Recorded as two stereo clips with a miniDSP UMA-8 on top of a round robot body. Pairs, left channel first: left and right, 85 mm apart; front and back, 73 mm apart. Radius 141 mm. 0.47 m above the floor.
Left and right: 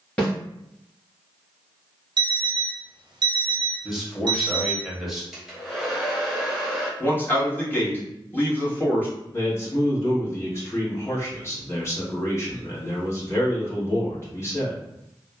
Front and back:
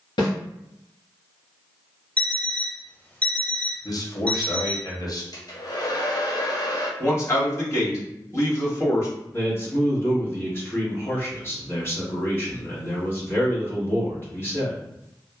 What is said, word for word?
This foresight and this. Once out of the gate, leave the fort. They had smoothed over the extreme harshness of their separation, and there was very little more to be said.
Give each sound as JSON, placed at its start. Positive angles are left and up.
{"t": 0.2, "sound": "a snare drum", "azimuth_deg": 15, "distance_m": 1.4}
{"t": 2.2, "sound": "an alarm clock", "azimuth_deg": -70, "distance_m": 0.8}
{"t": 3.8, "sound": "a man speaking", "azimuth_deg": -5, "distance_m": 1.1}
{"t": 5.3, "sound": "a hair dryer", "azimuth_deg": 0, "distance_m": 1.0}
{"t": 7.0, "sound": "a man speaking", "azimuth_deg": 35, "distance_m": 1.6}
{"t": 9.3, "sound": "a man speaking", "azimuth_deg": 45, "distance_m": 1.5}